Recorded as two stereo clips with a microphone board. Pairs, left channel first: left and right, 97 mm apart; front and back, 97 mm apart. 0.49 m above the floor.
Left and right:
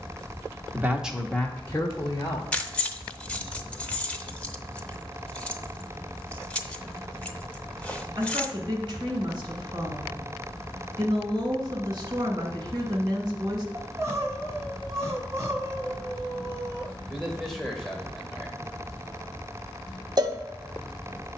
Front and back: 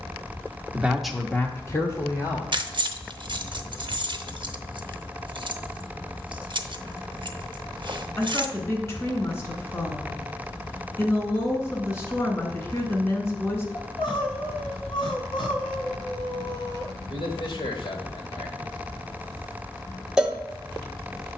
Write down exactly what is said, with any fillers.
The bachelor backed carefully out. I thought the big tree must have fallen. In the lulls of the storm, I could hear the men's voice. You're the Fisher shouting that way.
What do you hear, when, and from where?
0.7 s a woman speaking: 125° right, 0.8 m; by 2.4 s 45° left, 1.4 m
2.5 s keys jangling: 165° left, 0.6 m
8.2 s a woman speaking: 55° right, 2 m
13.8 s crying: 30° right, 1.3 m
17.1 s a man speaking: 5° left, 1.8 m
20.2 s a cowbell: 100° right, 0.7 m